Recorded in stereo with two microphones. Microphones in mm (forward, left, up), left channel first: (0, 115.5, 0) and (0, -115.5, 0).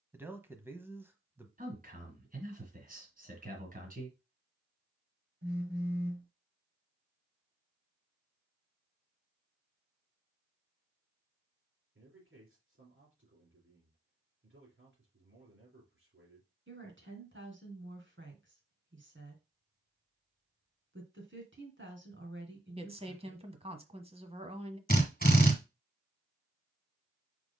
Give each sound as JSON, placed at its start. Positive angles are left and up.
{"t": 0.1, "sound": "a man speaking", "side_deg": -10, "distance_m": 1.0}
{"t": 1.6, "sound": "a man speaking", "side_deg": -40, "distance_m": 3.0}
{"t": 5.4, "sound": "a phone buzzing", "side_deg": -60, "distance_m": 4.0}
{"t": 11.9, "sound": "a man speaking", "side_deg": -60, "distance_m": 3.5}
{"t": 16.7, "sound": "a woman speaking", "side_deg": -55, "distance_m": 2.5}
{"t": 22.8, "sound": "a woman speaking", "side_deg": -25, "distance_m": 1.2}
{"t": 24.9, "sound": "a drill", "side_deg": 40, "distance_m": 1.6}